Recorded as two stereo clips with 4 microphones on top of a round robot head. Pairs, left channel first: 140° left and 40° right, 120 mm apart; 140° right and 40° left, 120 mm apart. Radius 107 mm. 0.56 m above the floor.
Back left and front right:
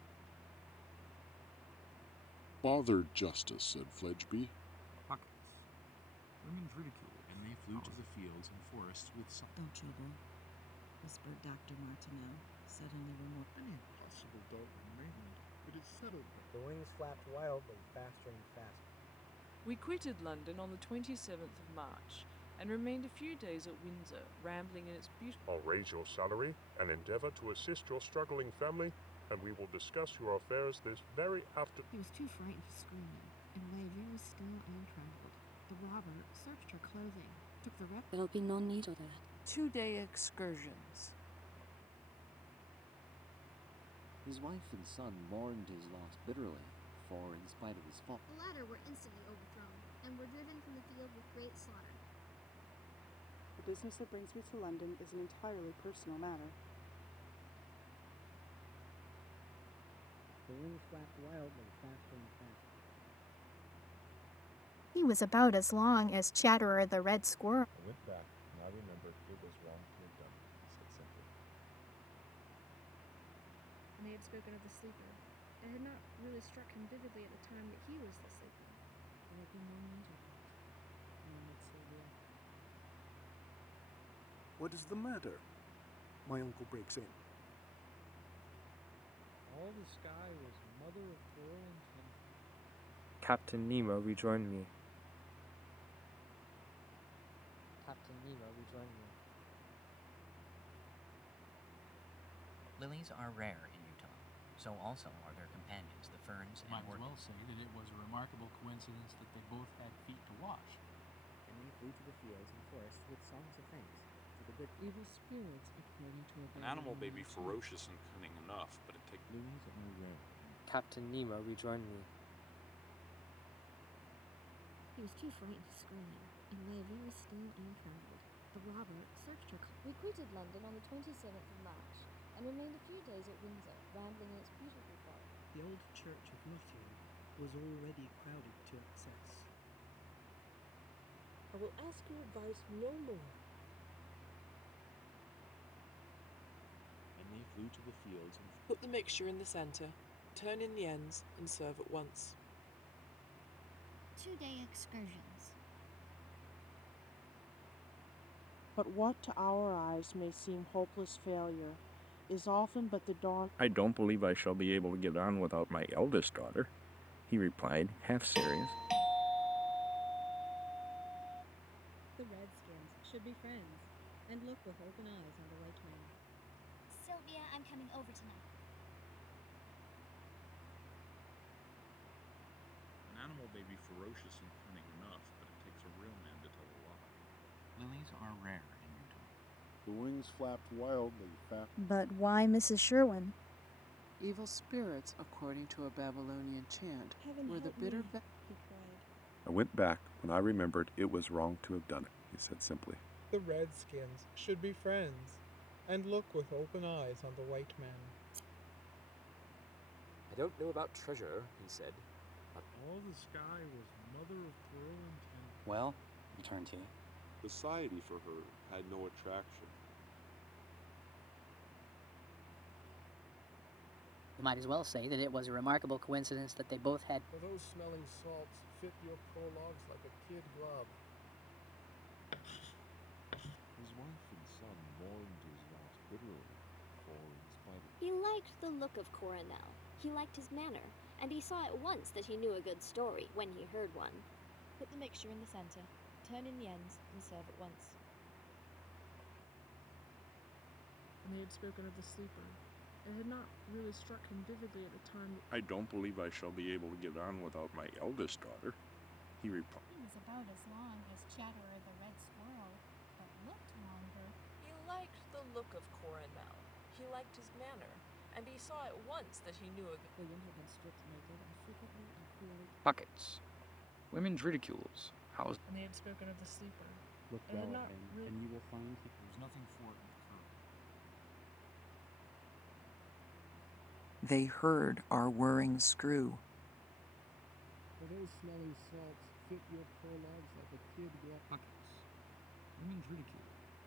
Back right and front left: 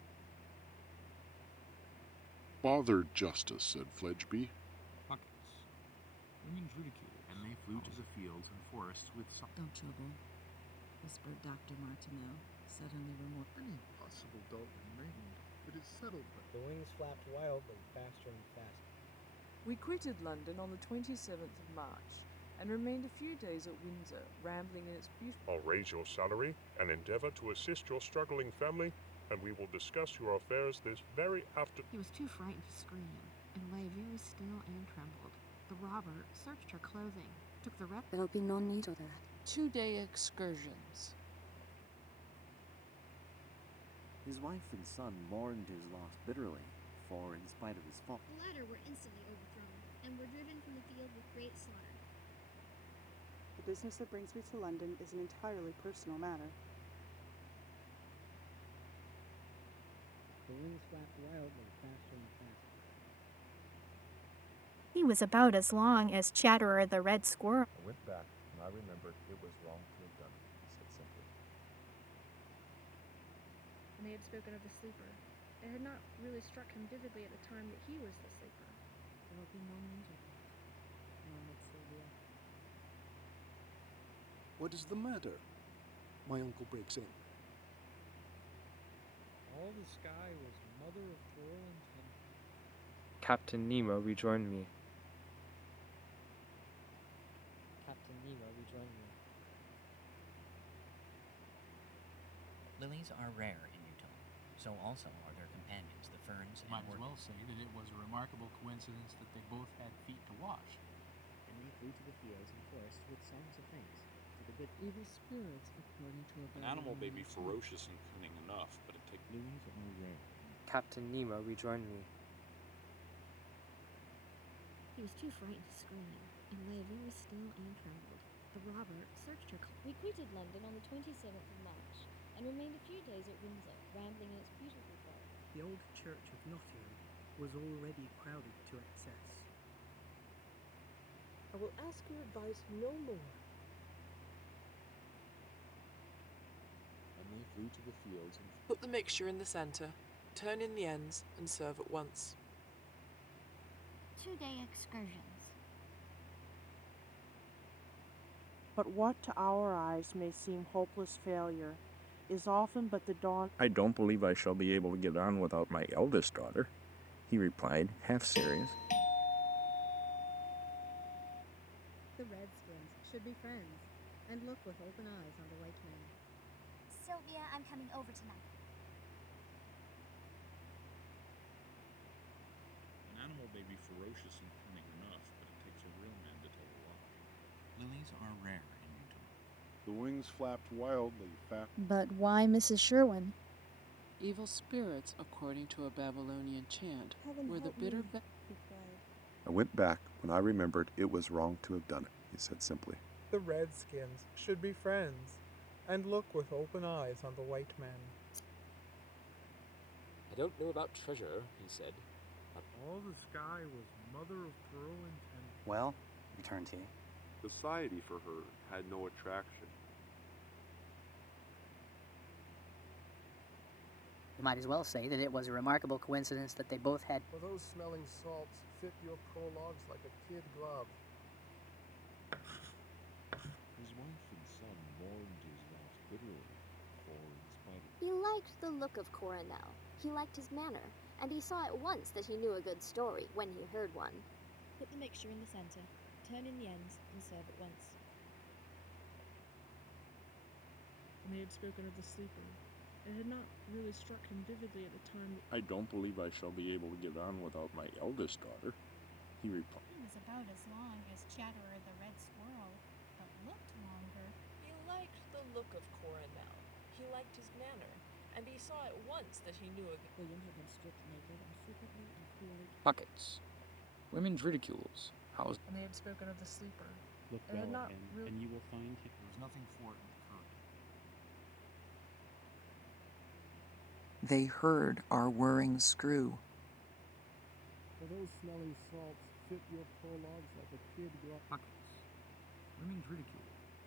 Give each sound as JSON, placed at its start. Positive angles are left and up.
{"t": 2.6, "sound": "a man speaking", "azimuth_deg": 120}
{"t": 5.1, "sound": "a man speaking", "azimuth_deg": -110}
{"t": 7.3, "sound": "a man speaking", "azimuth_deg": 145}
{"t": 9.6, "sound": "a woman speaking", "azimuth_deg": 175}
{"t": 13.6, "sound": "a man speaking", "azimuth_deg": 165}
{"t": 16.5, "sound": "a man speaking", "azimuth_deg": -155}
{"t": 19.6, "sound": "a woman speaking", "azimuth_deg": -120}
{"t": 25.5, "sound": "a man speaking", "azimuth_deg": 10}
{"t": 31.9, "sound": "a woman speaking", "azimuth_deg": 125}
{"t": 38.1, "sound": "a woman speaking", "azimuth_deg": -80}
{"t": 39.5, "sound": "a woman speaking", "azimuth_deg": 80}
{"t": 44.2, "sound": "a man speaking", "azimuth_deg": -20}
{"t": 48.3, "sound": "a woman speaking", "azimuth_deg": -160}
{"t": 53.6, "sound": "a woman speaking", "azimuth_deg": 95}
{"t": 60.5, "sound": "a man speaking", "azimuth_deg": 35}
{"t": 65.0, "sound": "a woman speaking", "azimuth_deg": 95}
{"t": 67.8, "sound": "a man speaking", "azimuth_deg": -25}
{"t": 74.0, "sound": "a woman speaking", "azimuth_deg": -40}
{"t": 79.3, "sound": "a woman speaking", "azimuth_deg": -65}
{"t": 84.6, "sound": "a man speaking", "azimuth_deg": 70}
{"t": 89.5, "sound": "a man speaking", "azimuth_deg": 5}
{"t": 93.2, "sound": "a man speaking", "azimuth_deg": -75}
{"t": 97.8, "sound": "a man speaking", "azimuth_deg": -160}
{"t": 102.8, "sound": "a man speaking", "azimuth_deg": 45}
{"t": 106.6, "sound": "a man speaking", "azimuth_deg": 90}
{"t": 111.5, "sound": "a man speaking", "azimuth_deg": -150}
{"t": 114.8, "sound": "a woman speaking", "azimuth_deg": -80}
{"t": 116.5, "sound": "a man speaking", "azimuth_deg": 50}
{"t": 119.3, "sound": "a man speaking", "azimuth_deg": -175}
{"t": 120.7, "sound": "a man speaking", "azimuth_deg": 95}
{"t": 125.0, "sound": "a woman speaking", "azimuth_deg": 5}
{"t": 129.8, "sound": "a woman speaking", "azimuth_deg": -105}
{"t": 135.5, "sound": "a man speaking", "azimuth_deg": 115}
{"t": 141.5, "sound": "a woman speaking", "azimuth_deg": -85}
{"t": 147.2, "sound": "a man speaking", "azimuth_deg": 160}
{"t": 148.7, "sound": "a woman speaking", "azimuth_deg": 130}
{"t": 154.2, "sound": "a woman speaking", "azimuth_deg": -60}
{"t": 158.8, "sound": "a woman speaking", "azimuth_deg": 110}
{"t": 163.6, "sound": "a man speaking", "azimuth_deg": 15}
{"t": 168.3, "sound": "a doorbell", "azimuth_deg": -125}
{"t": 172.2, "sound": "a woman speaking", "azimuth_deg": -75}
{"t": 176.9, "sound": "a woman speaking", "azimuth_deg": 110}
{"t": 183.1, "sound": "a man speaking", "azimuth_deg": 55}
{"t": 187.8, "sound": "a man speaking", "azimuth_deg": 40}
{"t": 189.9, "sound": "a man speaking", "azimuth_deg": 120}
{"t": 191.8, "sound": "a woman speaking", "azimuth_deg": 80}
{"t": 194.2, "sound": "a woman speaking", "azimuth_deg": 10}
{"t": 197.2, "sound": "a woman speaking", "azimuth_deg": -70}
{"t": 199.5, "sound": "a man speaking", "azimuth_deg": 80}
{"t": 203.3, "sound": "a woman speaking", "azimuth_deg": -30}
{"t": 208.3, "sound": "scissors", "azimuth_deg": -80}
{"t": 210.3, "sound": "a man speaking", "azimuth_deg": -100}
{"t": 212.7, "sound": "a man speaking", "azimuth_deg": 145}
{"t": 215.7, "sound": "a man speaking", "azimuth_deg": -15}
{"t": 217.4, "sound": "a man speaking", "azimuth_deg": -65}
{"t": 224.4, "sound": "a man speaking", "azimuth_deg": -85}
{"t": 227.3, "sound": "a man speaking", "azimuth_deg": 155}
{"t": 232.3, "sound": "writing", "azimuth_deg": 110}
{"t": 233.8, "sound": "a man speaking", "azimuth_deg": -165}
{"t": 238.0, "sound": "a woman speaking", "azimuth_deg": 165}
{"t": 244.8, "sound": "a woman speaking", "azimuth_deg": -125}
{"t": 251.2, "sound": "a woman speaking", "azimuth_deg": -165}
{"t": 255.5, "sound": "a man speaking", "azimuth_deg": -130}
{"t": 259.9, "sound": "a woman speaking", "azimuth_deg": 10}
{"t": 264.6, "sound": "a woman speaking", "azimuth_deg": 50}
{"t": 270.2, "sound": "a woman speaking", "azimuth_deg": -95}
{"t": 272.9, "sound": "a man speaking", "azimuth_deg": 40}
{"t": 275.7, "sound": "a woman speaking", "azimuth_deg": -20}
{"t": 277.3, "sound": "a man speaking", "azimuth_deg": 25}
{"t": 279.2, "sound": "a man speaking", "azimuth_deg": 100}
{"t": 284.2, "sound": "a woman speaking", "azimuth_deg": -175}
{"t": 288.0, "sound": "a man speaking", "azimuth_deg": -30}
{"t": 291.5, "sound": "a man speaking", "azimuth_deg": -65}